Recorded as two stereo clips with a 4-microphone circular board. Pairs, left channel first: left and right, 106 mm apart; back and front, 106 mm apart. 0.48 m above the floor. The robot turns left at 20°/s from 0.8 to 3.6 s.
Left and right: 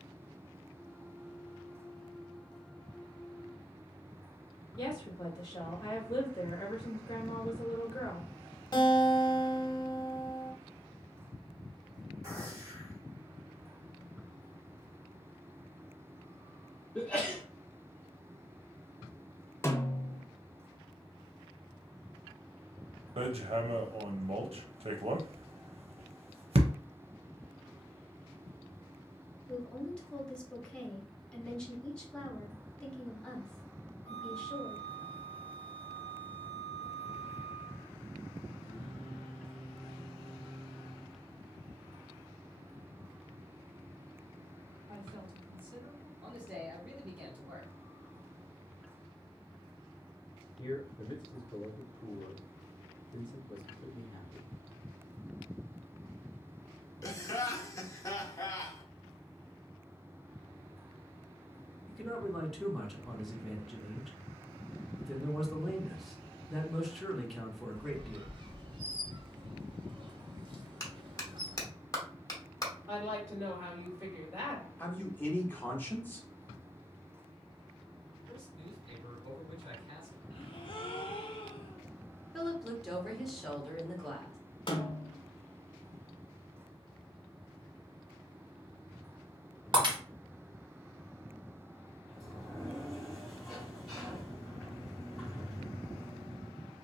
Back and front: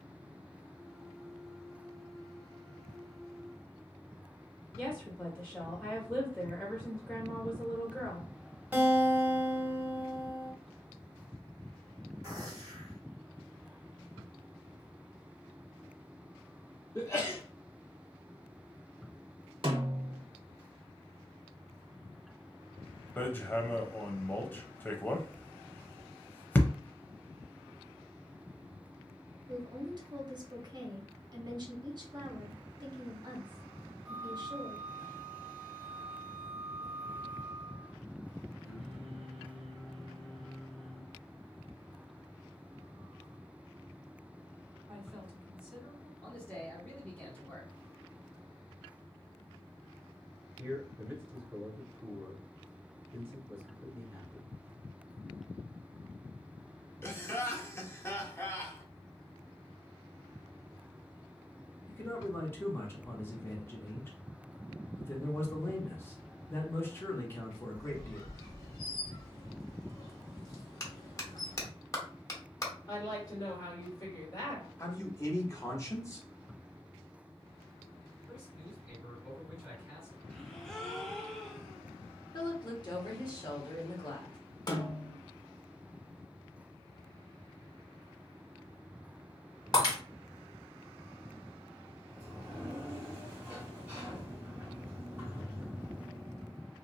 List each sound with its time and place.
4.8 s a woman speaking: 105° left, 0.8 m
8.7 s a guitar: 65° left, 0.8 m
12.2 s a gunshot: 45° right, 1.8 m
16.9 s a sneeze: 150° left, 1.1 m
19.6 s a snare drum: 25° left, 0.6 m
23.2 s hammering: 110° right, 0.5 m
29.5 s a woman speaking: 15° left, 1.0 m
34.0 s a flute: 80° left, 0.6 m
38.6 s singing: 90° right, 2.0 m
44.9 s a woman speaking: 75° right, 2 m
46.2 s a man speaking: 135° right, 1.1 m
50.6 s a man speaking: 70° left, 0.8 m
57.0 s laughter: 130° left, 0.8 m
61.9 s a man speaking: straight behind, 0.8 m
67.8 s a squeak: 130° right, 1.1 m
70.8 s a clap: 135° left, 0.9 m
72.9 s a woman speaking: 145° right, 1.9 m
74.8 s a man speaking: 145° left, 0.8 m
78.3 s a man speaking: 70° right, 2 m
80.3 s a gasp: 95° left, 0.5 m
82.3 s a woman speaking: 175° right, 1.1 m
84.7 s a snare drum: 130° left, 1.0 m
89.7 s breaking glass: 130° right, 1.3 m
92.1 s a sliding door: 10° left, 1.2 m